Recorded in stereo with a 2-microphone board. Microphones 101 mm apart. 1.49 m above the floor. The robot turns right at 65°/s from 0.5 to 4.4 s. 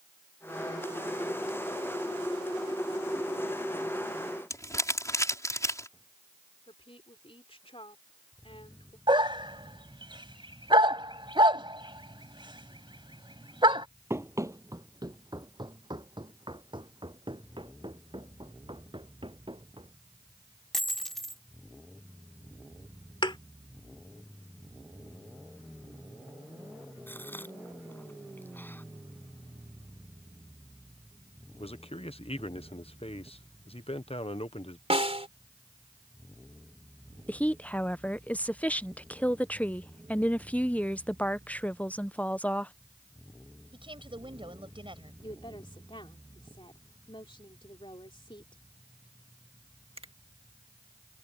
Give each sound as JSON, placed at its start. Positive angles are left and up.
{"t": 4.5, "sound": "crumpling", "side_deg": 35}
{"t": 6.7, "sound": "a woman speaking", "side_deg": 70}
{"t": 9.1, "sound": "a dog barking", "side_deg": -55}
{"t": 14.1, "sound": "running footsteps", "side_deg": -25}
{"t": 20.7, "sound": "a dropped coin", "side_deg": 5}
{"t": 23.2, "sound": "a thud", "side_deg": 55}
{"t": 27.1, "sound": "a gasp", "side_deg": 20}
{"t": 31.5, "sound": "a man speaking", "side_deg": 75}
{"t": 34.9, "sound": "a snare drum", "side_deg": -80}
{"t": 37.3, "sound": "a woman speaking", "side_deg": 15}
{"t": 43.7, "sound": "a woman speaking", "side_deg": -55}
{"t": 45.2, "sound": "a woman speaking", "side_deg": 60}
{"t": 50.0, "sound": "a finger snap", "side_deg": -70}